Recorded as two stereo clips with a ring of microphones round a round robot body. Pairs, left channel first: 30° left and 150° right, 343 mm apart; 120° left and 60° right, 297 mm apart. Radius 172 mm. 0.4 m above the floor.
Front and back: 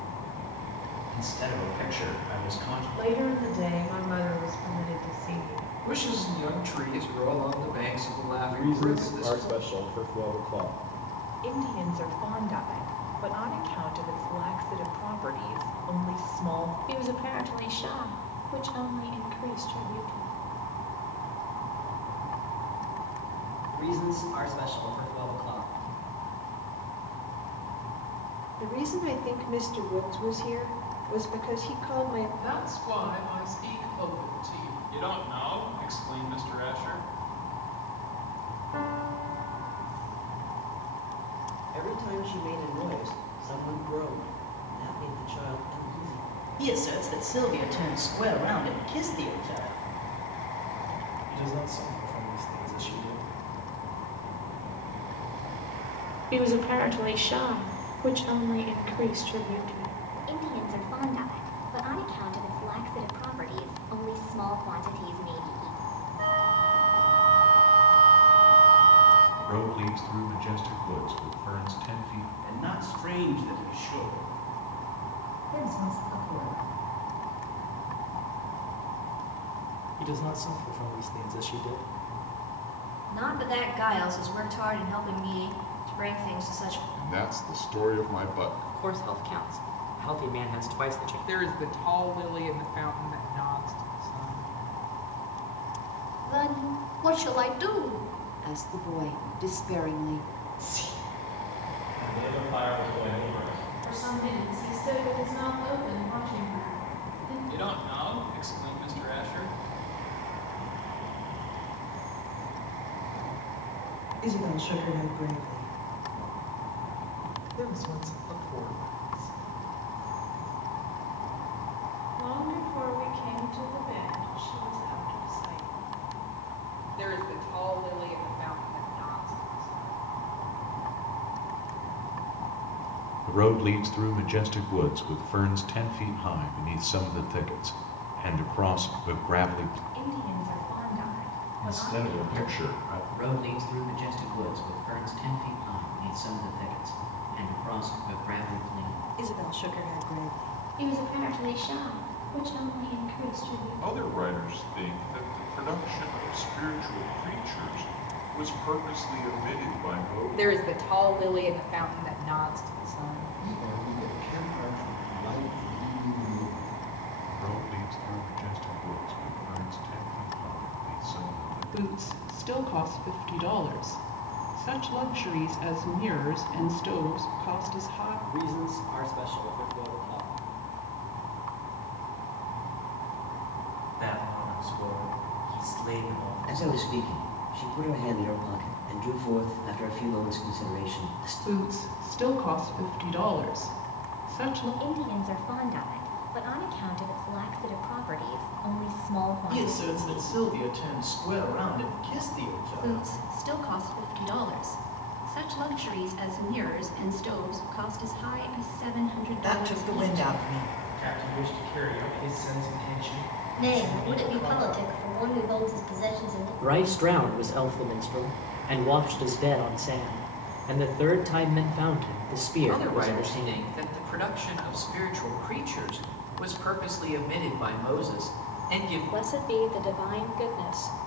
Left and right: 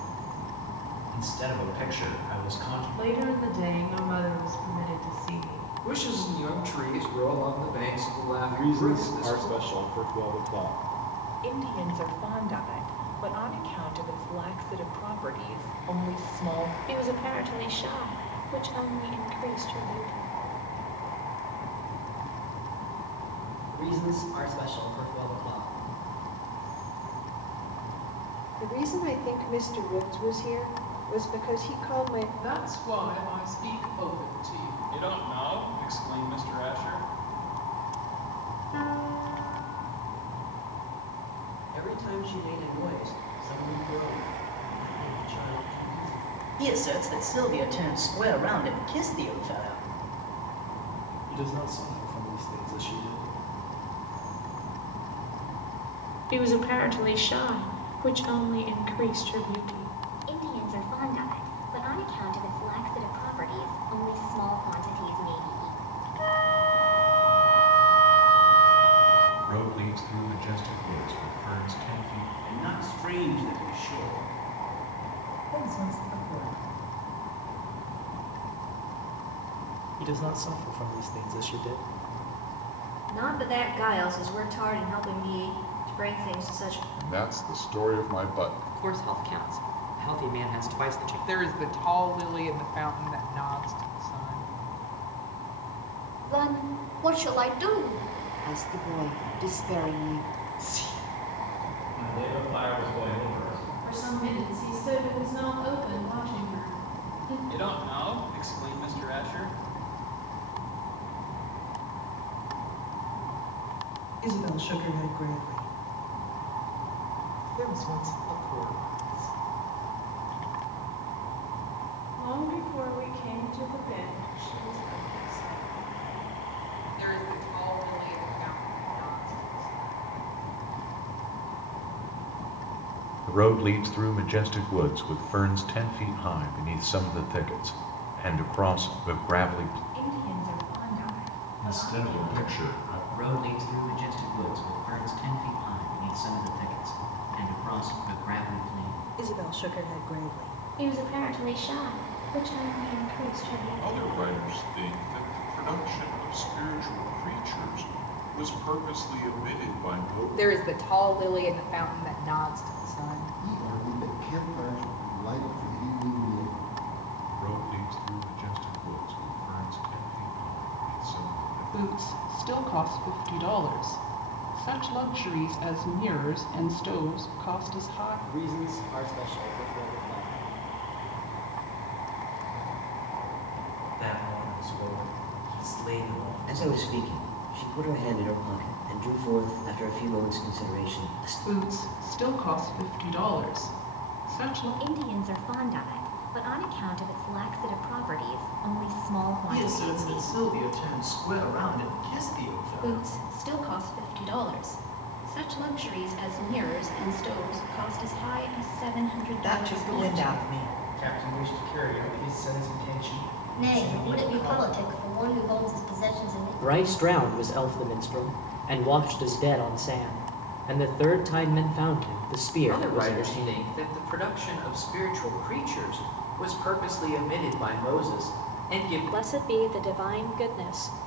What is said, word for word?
instead of a picture. I was contemplating. Later in the day, my mother was permitted to see me. Bushes and young trees grow along the banks of the Laughing Brook in this are special for twelve o'clock. Indians are fond of it, but on account of its laxative properties, only small. He was apparently shy, which only increased her beauty. Reasons are special for twelve o'clock. The reason I think Mister Woods was here was because he called my... That's why I speak open to you. You don't know? Explain, Mister Asher. Every time she made a noise, someone groaned, and that made the child uneasy. He asserts that Sylvia turned square round and kissed the old fellow. He does not suffer from these things as she did. He was apparently shy, which only increased her beauty. Indians are fond of it, but on account of its laxative properties, only small quantities may be eaten. Road leads through majestic woods with ferns ten feet. And not strange that we should. This was a quarrel. He does not suffer from these things as she did. Not but that Giles has worked hard in helping me to bring things to such... And that's the story of my butt. Of course health counts. A healthy man has twice the chance. There is the tall lily in the fountain that nods to the sun. Then, what shall I do? Asked the boy, despairingly. See. And then the fire was going over us. For some minutes, he stood with his mouth open, watching her. You don't know? Explained Mister Asher. Isabel shook her head gravely. There was once a poor place. Long before we came to the bend, she was out of sight. There is the tall lily in the fountain that nods to the sun. The road leads through majestic woods with ferns ten feet high beneath some of the thickets, and across the gravelly... Indians are fond of it. Instead of a picture, a road leads through majestic woods with ferns ten feet high beneath some of the thickets, and across the gravelly plain. Isabel shook her head gravely. He was apparently shy, which only increased her beauty. Other writers think that the production of spiritual creatures was purposely omitted by Moses. There is the tall lily in the fountain that nods to the sun. He argued that camouflage would be ripe for the evening meal. The road leads through majestic woods with ferns ten feet high beneath some of the boots still cost fifty dollars. Such luxuries as mirrors and stoves cost as high. Reasons are special for twelve o'clock. That woman spoke. He slayed them all. As I was speaking, she put her hand in her pocket and drew forth, after a few moments' consideration, boots still cost fifty dollars. Such Indians are fond of it, but on account of its laxative properties, only small quantities. He asserts that Sylvia turned square around and kissed the old fellow. Boots still cost fifty dollars. Such luxuries as mirrors and stoves cost as high as seven hundred dollars. That took the wind out of me. Captain wished to carry out his sense intention. Nay, would it be politic for one who holds his possessions in... Thrice drowned was Elf the minstrel, and washed as dead on sand. And the third time men found him, the spear Other was in his hand. Think that the production of spiritual creatures was purposely omitted by Moses, and give... Blessed be the divine goodness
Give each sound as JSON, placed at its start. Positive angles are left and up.
{"t": 1.1, "sound": "a man speaking", "azimuth_deg": -85, "distance_m": 4.5}
{"t": 3.0, "sound": "a woman speaking", "azimuth_deg": -65, "distance_m": 2.0}
{"t": 5.8, "sound": "a man speaking", "azimuth_deg": -175, "distance_m": 3.0}
{"t": 8.5, "sound": "a man speaking", "azimuth_deg": -70, "distance_m": 1.1}
{"t": 11.4, "sound": "a woman speaking", "azimuth_deg": -65, "distance_m": 1.4}
{"t": 16.9, "sound": "a woman speaking", "azimuth_deg": -40, "distance_m": 1.1}
{"t": 23.7, "sound": "a man speaking", "azimuth_deg": 180, "distance_m": 2.5}
{"t": 28.6, "sound": "a woman speaking", "azimuth_deg": 170, "distance_m": 1.0}
{"t": 32.4, "sound": "a woman speaking", "azimuth_deg": -120, "distance_m": 4.5}
{"t": 34.9, "sound": "a man speaking", "azimuth_deg": -120, "distance_m": 3.0}
{"t": 38.7, "sound": "a piano", "azimuth_deg": -170, "distance_m": 4.0}
{"t": 41.7, "sound": "a woman speaking", "azimuth_deg": 150, "distance_m": 1.5}
{"t": 46.6, "sound": "a man speaking", "azimuth_deg": -80, "distance_m": 2.0}
{"t": 51.3, "sound": "a man speaking", "azimuth_deg": -150, "distance_m": 4.0}
{"t": 56.3, "sound": "a woman speaking", "azimuth_deg": 150, "distance_m": 1.1}
{"t": 60.3, "sound": "a woman speaking", "azimuth_deg": 160, "distance_m": 1.3}
{"t": 66.2, "sound": "a flute", "azimuth_deg": -125, "distance_m": 1.9}
{"t": 69.4, "sound": "a man speaking", "azimuth_deg": -80, "distance_m": 3.0}
{"t": 72.4, "sound": "a man speaking", "azimuth_deg": -150, "distance_m": 5.5}
{"t": 75.5, "sound": "a woman speaking", "azimuth_deg": 170, "distance_m": 1.9}
{"t": 80.0, "sound": "a man speaking", "azimuth_deg": -20, "distance_m": 1.1}
{"t": 83.1, "sound": "a woman speaking", "azimuth_deg": -115, "distance_m": 2.5}
{"t": 87.0, "sound": "a man speaking", "azimuth_deg": 50, "distance_m": 0.8}
{"t": 88.6, "sound": "a man speaking", "azimuth_deg": -15, "distance_m": 1.3}
{"t": 91.3, "sound": "a woman speaking", "azimuth_deg": 30, "distance_m": 0.9}
{"t": 96.2, "sound": "a woman speaking", "azimuth_deg": -15, "distance_m": 1.1}
{"t": 100.6, "sound": "whispering", "azimuth_deg": 150, "distance_m": 4.5}
{"t": 102.0, "sound": "a man speaking", "azimuth_deg": -130, "distance_m": 6.5}
{"t": 103.8, "sound": "a woman speaking", "azimuth_deg": -110, "distance_m": 4.5}
{"t": 107.5, "sound": "a man speaking", "azimuth_deg": -115, "distance_m": 3.5}
{"t": 114.2, "sound": "a woman speaking", "azimuth_deg": 160, "distance_m": 1.9}
{"t": 117.6, "sound": "a woman speaking", "azimuth_deg": -55, "distance_m": 1.3}
{"t": 122.2, "sound": "a woman speaking", "azimuth_deg": -115, "distance_m": 4.0}
{"t": 127.0, "sound": "a woman speaking", "azimuth_deg": 165, "distance_m": 5.5}
{"t": 133.3, "sound": "a man speaking", "azimuth_deg": 45, "distance_m": 0.8}
{"t": 139.9, "sound": "a woman speaking", "azimuth_deg": -170, "distance_m": 4.0}
{"t": 141.6, "sound": "a man speaking", "azimuth_deg": 150, "distance_m": 4.0}
{"t": 143.1, "sound": "a man speaking", "azimuth_deg": 155, "distance_m": 2.5}
{"t": 149.2, "sound": "a woman speaking", "azimuth_deg": -5, "distance_m": 0.8}
{"t": 150.8, "sound": "a woman speaking", "azimuth_deg": -95, "distance_m": 1.6}
{"t": 153.8, "sound": "a man speaking", "azimuth_deg": -65, "distance_m": 2.0}
{"t": 160.4, "sound": "a woman speaking", "azimuth_deg": 180, "distance_m": 1.0}
{"t": 163.4, "sound": "a man speaking", "azimuth_deg": -160, "distance_m": 4.0}
{"t": 167.3, "sound": "a man speaking", "azimuth_deg": -60, "distance_m": 2.5}
{"t": 171.7, "sound": "a woman speaking", "azimuth_deg": 70, "distance_m": 0.9}
{"t": 178.3, "sound": "a man speaking", "azimuth_deg": -130, "distance_m": 0.8}
{"t": 184.0, "sound": "a man speaking", "azimuth_deg": -175, "distance_m": 3.5}
{"t": 186.5, "sound": "a man speaking", "azimuth_deg": -55, "distance_m": 1.7}
{"t": 191.4, "sound": "a woman speaking", "azimuth_deg": 130, "distance_m": 1.7}
{"t": 194.8, "sound": "a woman speaking", "azimuth_deg": -15, "distance_m": 1.4}
{"t": 199.5, "sound": "a man speaking", "azimuth_deg": 165, "distance_m": 3.5}
{"t": 202.8, "sound": "a woman speaking", "azimuth_deg": -150, "distance_m": 1.6}
{"t": 209.4, "sound": "a man speaking", "azimuth_deg": -175, "distance_m": 2.0}
{"t": 211.0, "sound": "a man speaking", "azimuth_deg": -160, "distance_m": 5.0}
{"t": 213.6, "sound": "a woman speaking", "azimuth_deg": 160, "distance_m": 2.5}
{"t": 216.6, "sound": "a man speaking", "azimuth_deg": 180, "distance_m": 1.0}
{"t": 222.7, "sound": "a man speaking", "azimuth_deg": -160, "distance_m": 2.5}
{"t": 229.1, "sound": "a woman speaking", "azimuth_deg": -40, "distance_m": 0.9}